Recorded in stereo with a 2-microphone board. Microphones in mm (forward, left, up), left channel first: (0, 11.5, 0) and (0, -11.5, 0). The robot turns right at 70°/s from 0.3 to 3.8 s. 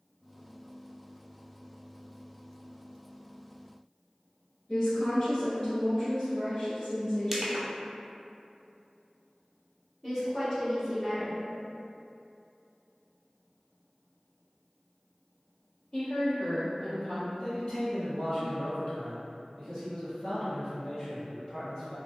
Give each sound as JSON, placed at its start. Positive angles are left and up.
{"t": 4.7, "sound": "a woman speaking", "side_deg": 30, "distance_m": 1.3}
{"t": 7.3, "sound": "crushing", "side_deg": -10, "distance_m": 0.6}
{"t": 10.0, "sound": "a woman speaking", "side_deg": 25, "distance_m": 1.2}
{"t": 15.9, "sound": "a woman speaking", "side_deg": 50, "distance_m": 2.0}
{"t": 17.3, "sound": "a man speaking", "side_deg": 35, "distance_m": 1.8}